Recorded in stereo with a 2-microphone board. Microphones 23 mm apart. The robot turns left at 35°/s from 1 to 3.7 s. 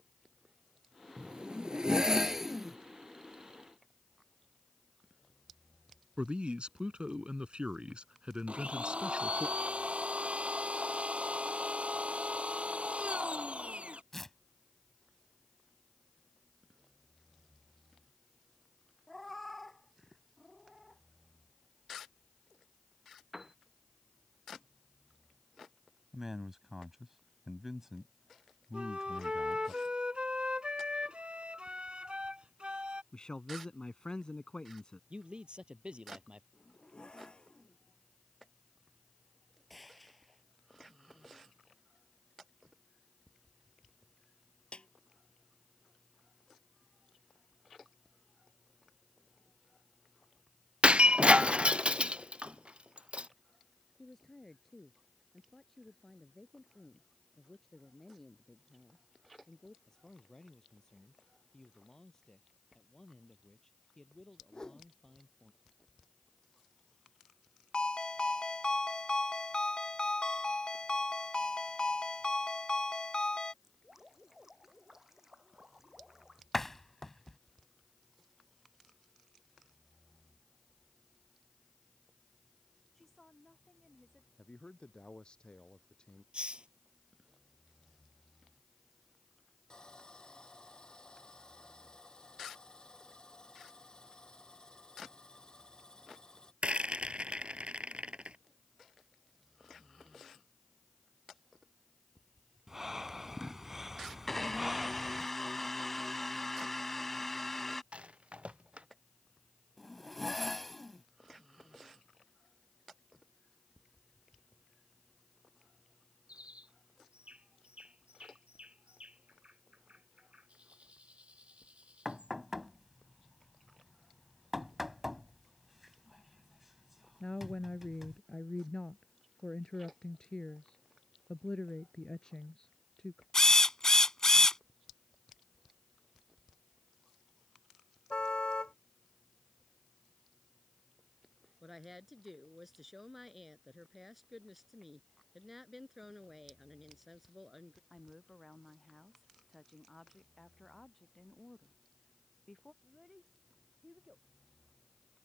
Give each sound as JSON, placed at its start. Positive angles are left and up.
{"t": 1.2, "sound": "a zipper", "azimuth_deg": -120}
{"t": 6.2, "sound": "a man speaking", "side_deg": -60}
{"t": 8.5, "sound": "a blender", "side_deg": -85}
{"t": 14.1, "sound": "tearing paper", "side_deg": 15}
{"t": 19.1, "sound": "a cat meowing", "side_deg": 5}
{"t": 23.3, "sound": "a piano", "side_deg": -15}
{"t": 26.1, "sound": "a man speaking", "side_deg": -15}
{"t": 28.7, "sound": "a flute", "side_deg": -60}
{"t": 33.1, "sound": "a man speaking", "side_deg": 40}
{"t": 35.1, "sound": "a man speaking", "side_deg": -55}
{"t": 36.5, "sound": "a zipper", "side_deg": 45}
{"t": 39.7, "sound": "a gunshot", "side_deg": 0}
{"t": 44.7, "sound": "a snare drum", "side_deg": 60}
{"t": 50.8, "sound": "breaking glass", "side_deg": -65}
{"t": 54.0, "sound": "a woman speaking", "side_deg": 10}
{"t": 59.9, "sound": "a man speaking", "side_deg": 30}
{"t": 64.5, "sound": "a whoosh", "side_deg": 35}
{"t": 67.7, "sound": "a ringtone", "side_deg": 45}
{"t": 73.6, "sound": "dripping", "side_deg": -20}
{"t": 76.5, "sound": "a door slam", "side_deg": 15}
{"t": 82.9, "sound": "a woman speaking", "side_deg": 15}
{"t": 84.4, "sound": "a man speaking", "side_deg": 45}
{"t": 86.3, "sound": "a hiss", "side_deg": -50}
{"t": 89.7, "sound": "sawing", "side_deg": 40}
{"t": 96.6, "sound": "a rattle", "side_deg": -65}
{"t": 102.7, "sound": "breathing", "side_deg": -15}
{"t": 104.3, "sound": "a blender", "side_deg": 10}
{"t": 107.9, "sound": "a rattle", "side_deg": -70}
{"t": 109.8, "sound": "a zipper", "side_deg": 10}
{"t": 116.3, "sound": "a bird", "side_deg": -75}
{"t": 122.0, "sound": "knocking", "side_deg": -10}
{"t": 127.2, "sound": "a woman speaking", "side_deg": 35}
{"t": 133.3, "sound": "a drill", "side_deg": 30}
{"t": 138.1, "sound": "a car horn", "side_deg": 60}
{"t": 141.6, "sound": "a woman speaking", "side_deg": -10}
{"t": 147.9, "sound": "a woman speaking", "side_deg": 10}
{"t": 152.8, "sound": "a child speaking", "side_deg": -20}